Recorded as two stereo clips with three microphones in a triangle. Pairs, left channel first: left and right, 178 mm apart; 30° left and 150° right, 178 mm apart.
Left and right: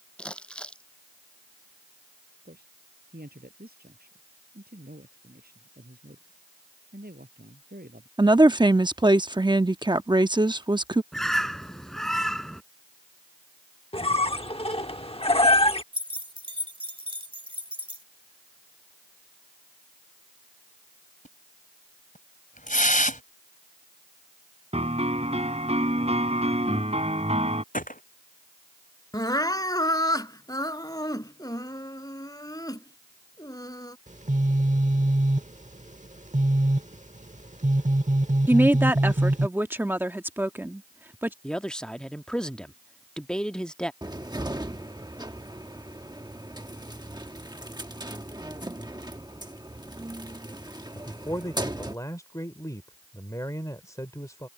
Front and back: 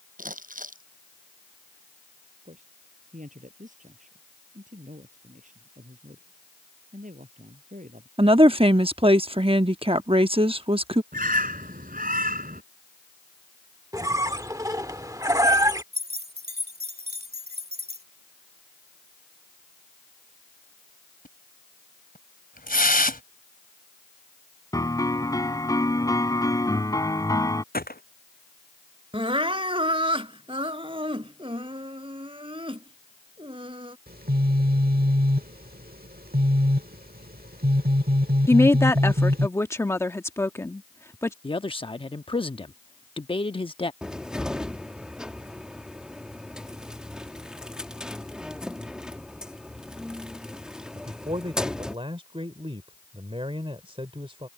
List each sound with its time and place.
0.2 s crumpling: 175° left
2.5 s a man speaking: 110° right
8.2 s a woman speaking: 130° right
11.1 s a bird: straight behind
13.9 s a squeak: 145° left
15.9 s keys jangling: 150° right
21.2 s a splash: 55° left
24.7 s a piano: 40° right
27.7 s a gunshot: 55° left
29.1 s crying: 155° left
34.1 s a phone buzzing: 130° right
38.5 s a woman speaking: 25° right
41.4 s a man speaking: 10° left
44.0 s a cupboard door: 70° right
51.0 s a man speaking: 160° left